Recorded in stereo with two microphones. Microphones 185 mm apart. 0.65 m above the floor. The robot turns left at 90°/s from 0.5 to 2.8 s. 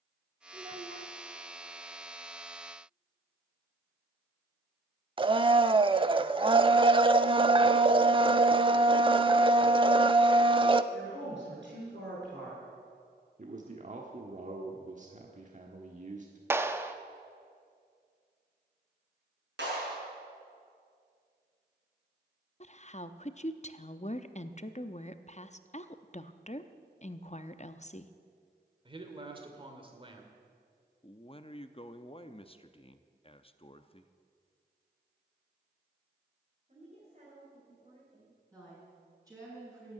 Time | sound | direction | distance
0.5 | a child speaking | 20° right | 1.2 m
5.2 | a blender | 30° right (ahead or behind) | 0.5 m
10.9 | a woman speaking | 80° right | 7 m
13.4 | a man speaking | 45° right (ahead or behind) | 1.3 m
16.5 | a clap | 15° right (ahead or behind) | 0.7 m
19.6 | a clap | 80° right | 6 m
22.6 | a woman speaking | 40° left (ahead or behind) | 0.6 m
28.9 | a man speaking | 30° right (ahead or behind) | 2 m
31.0 | a man speaking | 30° left (ahead or behind) | 0.6 m
36.7 | a woman speaking | 40° right (ahead or behind) | 4 m
38.5 | a woman speaking | 20° right (ahead or behind) | 7 m